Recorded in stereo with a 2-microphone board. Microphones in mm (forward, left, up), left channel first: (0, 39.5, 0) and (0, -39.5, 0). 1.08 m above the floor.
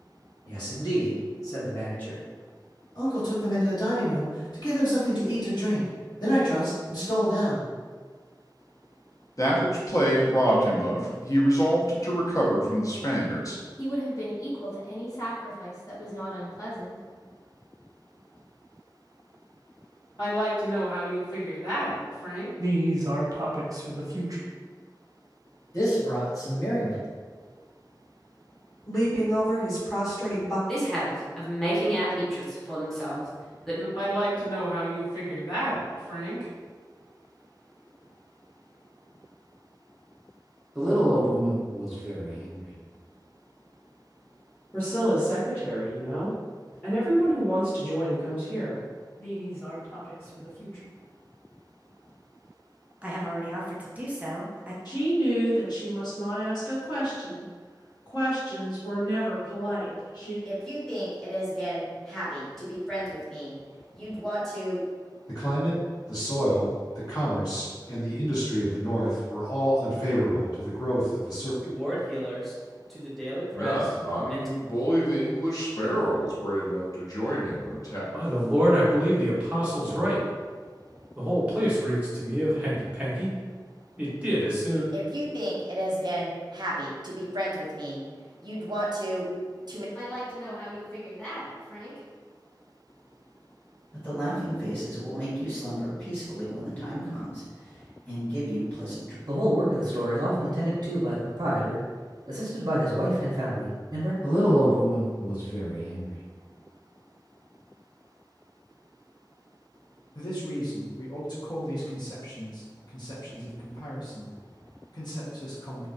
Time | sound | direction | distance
0.5 | a man speaking | 65° left (ahead or behind) | 1.6 m
3.0 | a man speaking | 60° left (ahead or behind) | 1.4 m
9.4 | a man speaking | 45° left (ahead or behind) | 0.5 m
13.8 | a woman speaking | 50° left (ahead or behind) | 1.0 m
20.2 | a woman speaking | 60° left (ahead or behind) | 1.3 m
22.6 | a woman speaking | 50° right (ahead or behind) | 0.6 m
25.7 | a man speaking | 50° left (ahead or behind) | 1.0 m
28.9 | a woman speaking | 45° left (ahead or behind) | 1.0 m
30.7 | a woman speaking | 5° left (ahead or behind) | 0.8 m
34.0 | a woman speaking | 70° left (ahead or behind) | 1.4 m
40.8 | a woman speaking | 5° right (ahead or behind) | 0.6 m
44.7 | a woman speaking | 25° left (ahead or behind) | 0.9 m
49.2 | a woman speaking | 30° left (ahead or behind) | 1.2 m
53.0 | a woman speaking | 20° right (ahead or behind) | 0.6 m
54.9 | a woman speaking | 60° left (ahead or behind) | 1.3 m
60.5 | a woman speaking | 5° left (ahead or behind) | 0.8 m
65.3 | a man speaking | 60° left (ahead or behind) | 1.3 m
71.6 | a man speaking | 5° left (ahead or behind) | 0.7 m
73.5 | a man speaking | 50° left (ahead or behind) | 0.7 m
78.1 | a man speaking | 15° right (ahead or behind) | 0.7 m
84.9 | a woman speaking | 65° right (ahead or behind) | 0.5 m
90.0 | a woman speaking | 20° left (ahead or behind) | 1.2 m
93.9 | a man speaking | 20° left (ahead or behind) | 1.2 m
99.3 | a man speaking | 60° right (ahead or behind) | 0.5 m
104.2 | a woman speaking | 80° left | 1.5 m
110.2 | a man speaking | 65° left (ahead or behind) | 0.6 m